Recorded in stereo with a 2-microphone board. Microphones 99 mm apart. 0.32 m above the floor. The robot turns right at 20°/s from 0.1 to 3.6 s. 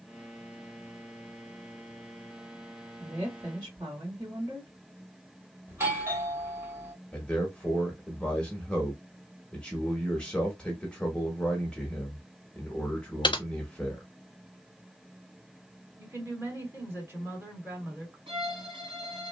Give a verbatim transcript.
Are they finished plowing, he wondered? I therefore advise and hope that you will yourself take the trouble of writing to him in order to open the affair. You can do many things that your mother and grandmother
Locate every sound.
3.0 s a woman speaking: 40° right (ahead or behind), 2 m; by 4.7 s 30° right (ahead or behind), 2 m
5.7 s a doorbell: 25° right (ahead or behind), 1.3 m
7.1 s a man speaking: 10° left (ahead or behind), 1.0 m
13.2 s typing on a keyboard: 50° left (ahead or behind), 0.5 m
16.0 s a woman speaking: 20° right (ahead or behind), 1.5 m
18.3 s a violin: 60° right (ahead or behind), 2.0 m